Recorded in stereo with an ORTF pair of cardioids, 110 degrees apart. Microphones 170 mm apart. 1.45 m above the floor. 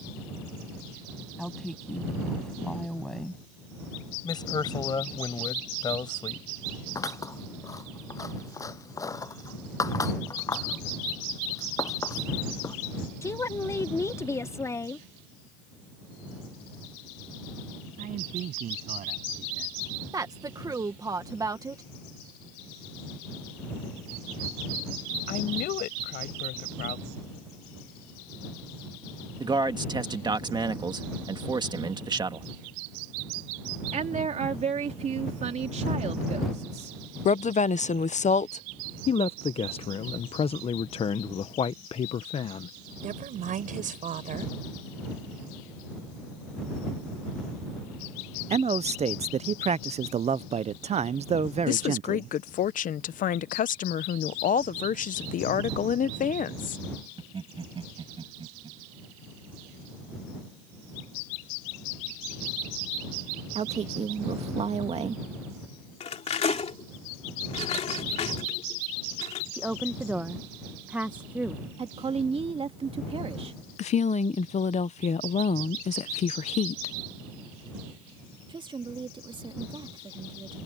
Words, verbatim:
I'll take you to fly away. Miss Ursula Winwood fell asleep. You wouldn't leave me to be a slave. I am thinking, Sora, she said. That's the cruel part about it. I knew it, cried Bertha proudly. The guards tested Doc's manacles and forced him into the shuttle. And there are very few funny child ghosts. Rub the venison with salt. He left the guest room and presently returned with a white paper fan. Never mind his father. M O states that he practices the love bite at times, though very This was gently. Great good fortune to find a customer who knew all the virtues of the article in advance. I'll take you and we'll fly away. He opened the door, passed through. Had Coligny left them to perish? The feeling in Philadelphia alone is at fever heat. Tristram believed it was certain death for them to return.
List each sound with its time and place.
1.4 s a woman speaking: 5° left
4.2 s a man speaking: 25° left
7.0 s scissors: 20° left
13.2 s a woman speaking: 20° left
18.0 s a man speaking: 55° right
20.1 s a woman speaking: 20° right
25.3 s a woman speaking: 70° left
29.4 s a man speaking: 25° right
33.9 s a woman speaking: 45° right
37.2 s a woman speaking: 50° left
39.1 s a man speaking: 40° left
43.0 s a woman speaking: 55° right
48.5 s a man speaking: 45° right
51.7 s a woman speaking: 55° left
57.2 s laughter: 30° right
63.5 s a woman speaking: 40° right
66.0 s cutlery clinking: 45° left
69.5 s a woman speaking: 10° right
71.8 s a woman speaking: 35° right
73.8 s a woman speaking: 45° left
78.5 s a woman speaking: 30° right